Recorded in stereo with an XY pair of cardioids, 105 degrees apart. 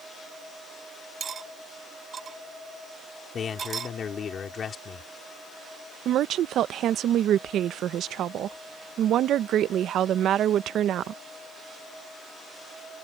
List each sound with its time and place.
1.2 s cutlery clinking: 45° right
3.3 s a man speaking: 45° left
6.0 s a woman speaking: 70° right